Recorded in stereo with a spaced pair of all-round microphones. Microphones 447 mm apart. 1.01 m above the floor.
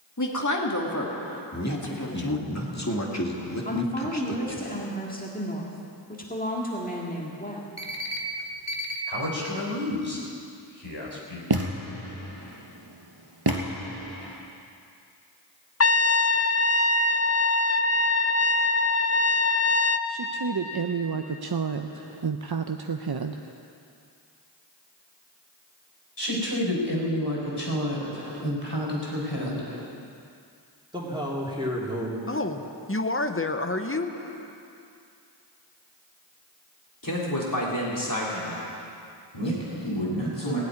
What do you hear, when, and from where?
0.2 s a woman speaking: 40° left (ahead or behind), 2 m
1.5 s a man speaking: 35° left (ahead or behind), 2 m
3.6 s a woman speaking: 20° left (ahead or behind), 2.0 m
7.8 s an alarm clock: 35° left (ahead or behind), 1.7 m
9.1 s a man speaking: 85° left, 4 m
11.5 s a thud: 60° right (ahead or behind), 2.5 m
15.8 s a trumpet: 35° left (ahead or behind), 0.5 m
20.1 s a woman speaking: 60° right (ahead or behind), 0.5 m
26.2 s a woman speaking: 65° left (ahead or behind), 4.5 m
30.9 s a man speaking: 10° right (ahead or behind), 3 m
32.3 s a woman speaking: 30° left (ahead or behind), 0.8 m
37.0 s a man speaking: 45° left (ahead or behind), 3.5 m
39.3 s a man speaking: 80° left, 7 m